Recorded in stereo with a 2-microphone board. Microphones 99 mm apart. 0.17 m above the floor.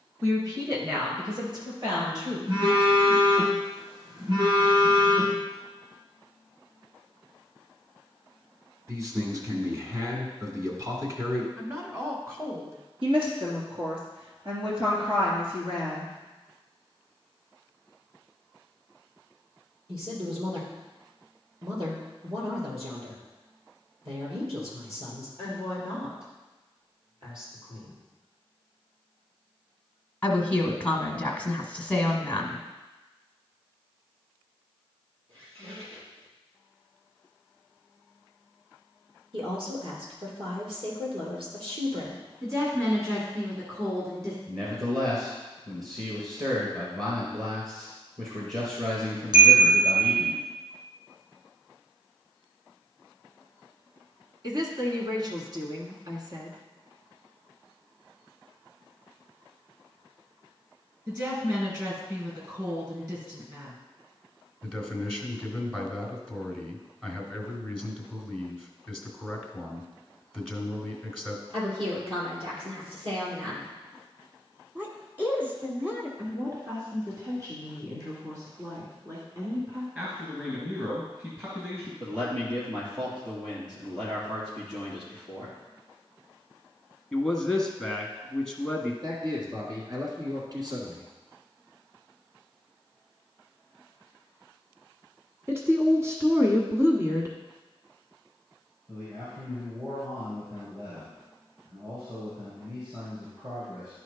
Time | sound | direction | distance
0.2 | a woman speaking | 25° right (ahead or behind) | 1.9 m
2.5 | a phone buzzing | 50° right (ahead or behind) | 3.5 m
8.9 | a man speaking | 30° right (ahead or behind) | 1.9 m
11.6 | a woman speaking | 25° right (ahead or behind) | 1.6 m
13.0 | a woman speaking | 65° right (ahead or behind) | 3 m
19.9 | a man speaking | 55° right (ahead or behind) | 3 m
25.4 | a woman speaking | 60° right (ahead or behind) | 4 m
30.2 | a woman speaking | 10° left (ahead or behind) | 1.3 m
35.3 | a squeak | 75° right (ahead or behind) | 3 m
39.3 | a woman speaking | 60° right (ahead or behind) | 3 m
42.4 | a woman speaking | 35° right (ahead or behind) | 1.7 m
44.5 | a man speaking | 45° right (ahead or behind) | 2 m
49.3 | a chime | 40° right (ahead or behind) | 3.5 m
54.4 | a woman speaking | 45° right (ahead or behind) | 1.7 m
61.1 | a woman speaking | 35° right (ahead or behind) | 3.5 m
64.6 | a man speaking | centre (ahead or behind) | 1.3 m
71.5 | a woman speaking | 60° right (ahead or behind) | 3.5 m
74.8 | a woman speaking | 20° right (ahead or behind) | 1.4 m
76.2 | a woman speaking | 35° right (ahead or behind) | 1.9 m
80.0 | a man speaking | 25° right (ahead or behind) | 1.7 m
82.0 | a man speaking | 65° right (ahead or behind) | 3 m
87.1 | a man speaking | 5° left (ahead or behind) | 1.3 m
89.0 | a man speaking | 45° right (ahead or behind) | 1.6 m
95.5 | a woman speaking | 25° right (ahead or behind) | 1.2 m
98.9 | a man speaking | 45° right (ahead or behind) | 3.5 m